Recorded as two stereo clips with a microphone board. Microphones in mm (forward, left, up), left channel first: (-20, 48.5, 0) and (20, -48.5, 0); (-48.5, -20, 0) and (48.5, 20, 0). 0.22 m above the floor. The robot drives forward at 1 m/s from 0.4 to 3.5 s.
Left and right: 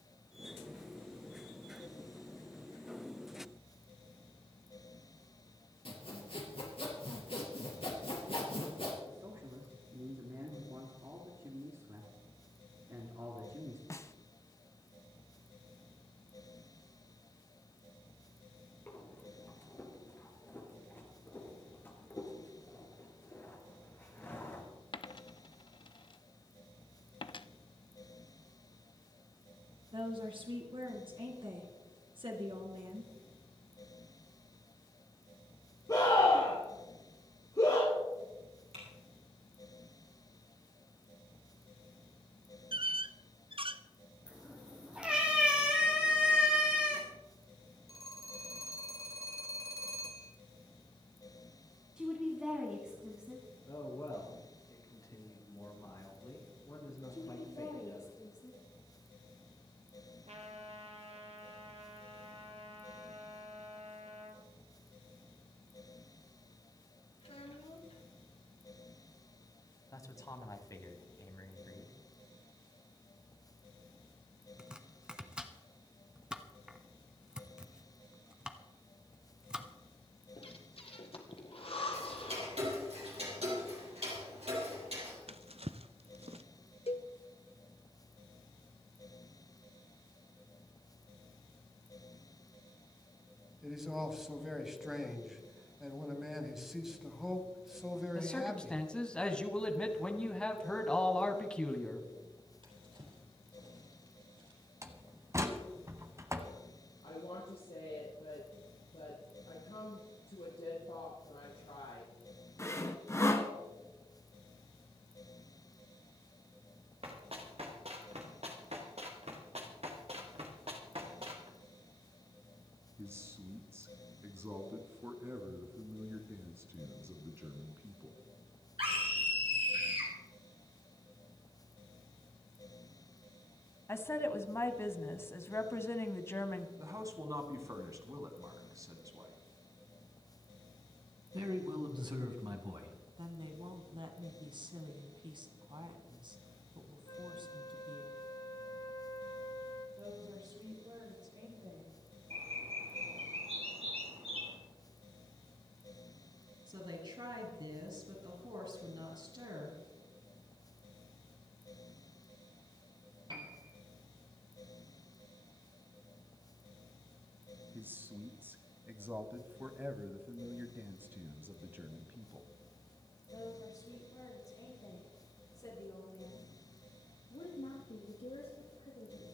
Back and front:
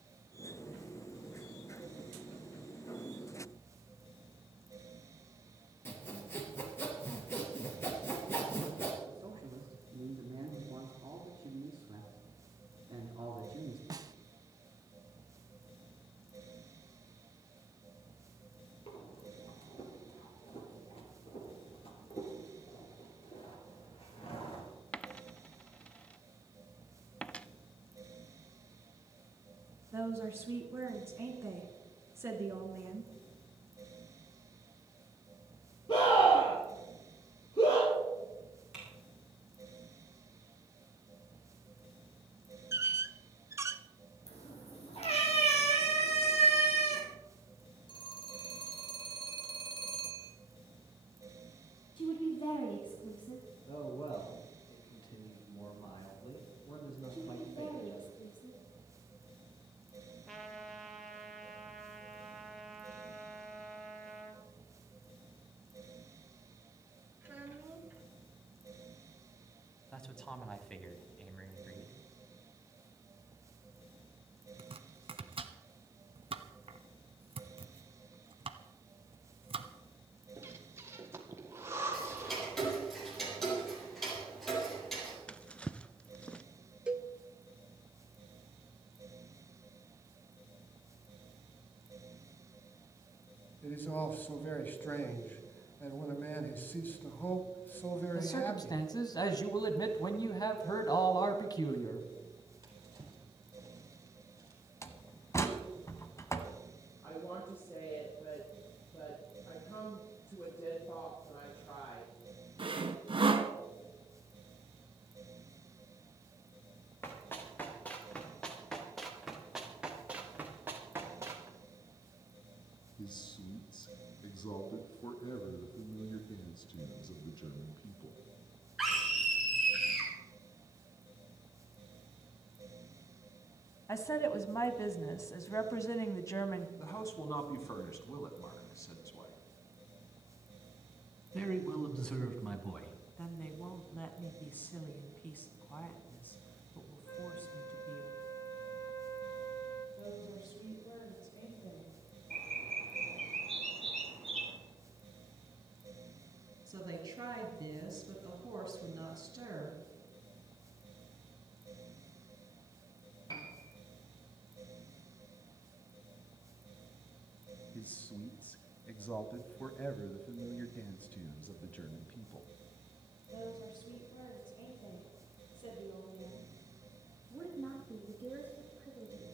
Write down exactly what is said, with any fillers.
Socialist means a man who wants all the chimneys swept and all the chimneys. Those are sweet words, ain't they? Said the old man. She would be very exclusive. Oh, well, it continued more mildly. One does not quite think it does. That's what Tom and I figured, Amory agreed. It is all so very strange. And when a man has ceased to hope, so very happy. The circumstances, as you will admit when you have heard all, are peculiar. I want to say it, but, but I come to a dead halt when I try. His sweets exalted forever the familiar dance tunes of the German people. I said it was my business as representing the German. The house will not be furnished, will it, Mark? Said his wife. Very well observed, my boy. Then they won't let me be silly in peace and quietness, but will force me to be. Those are sweet words, ain't they? So they tried this, but the horse would not stir. His sweets exalted forever the familiar dance tunes of the German people. Those are sweet words, ain't they? Said the old man. Would not be the dearest of privileges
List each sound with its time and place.
5.8 s sawing: 135° left, 4 m
9.1 s a man speaking: 25° right, 3.5 m
13.9 s a snare drum: 60° left, 0.6 m
18.9 s breathing: straight behind, 4 m
24.9 s a dropped coin: 130° left, 0.5 m
29.9 s a woman speaking: 40° right, 3 m
35.9 s a scream: 165° left, 5.5 m
38.7 s typing on a keyboard: 65° right, 8 m
42.7 s a squeak: 40° right, 0.6 m
44.3 s a cat meowing: 145° right, 4 m
47.9 s a phone ringing: 170° left, 2.5 m
52.0 s a woman speaking: 145° right, 2 m
53.7 s a man speaking: 170° left, 4.5 m
57.1 s a woman speaking: 175° left, 8 m
60.3 s a trumpet: 70° right, 2.0 m
67.2 s a child speaking: 95° left, 2.5 m
69.9 s a man speaking: 130° left, 1.7 m
74.6 s chopping: 15° left, 1.1 m
80.4 s breathing: 90° left, 1.9 m
81.9 s ticking: 70° right, 5.5 m
85.3 s a drawer: 80° right, 0.7 m
86.9 s a cowbell: 105° left, 1.0 m
93.6 s a man speaking: 145° right, 1.6 m
98.2 s a man speaking: 170° right, 1.6 m
102.6 s a drawer: 35° right, 4.5 m
104.8 s a door slam: 110° right, 1.3 m
107.0 s a woman speaking: 135° left, 8.5 m
112.6 s sawing: 55° left, 1.4 m
117.0 s running footsteps: 90° right, 4 m; by 121.5 s 40° right, 3.5 m
123.0 s a man speaking: 130° right, 1.9 m
128.8 s a scream: 65° right, 2.5 m
133.9 s a woman speaking: 165° left, 1.3 m
136.8 s a man speaking: 110° right, 1.9 m
141.3 s a man speaking: 80° right, 2.5 m
143.2 s a woman speaking: 90° right, 1.7 m
147.0 s a flute: 145° left, 1.0 m
150.0 s a woman speaking: 115° right, 6 m
152.3 s a bird: 70° right, 4.5 m
156.7 s a woman speaking: 30° right, 5 m
163.3 s a piano: 110° right, 3 m
167.7 s a man speaking: 105° right, 1.1 m
173.3 s a woman speaking: 170° left, 6.5 m
177.3 s a woman speaking: 130° left, 9.5 m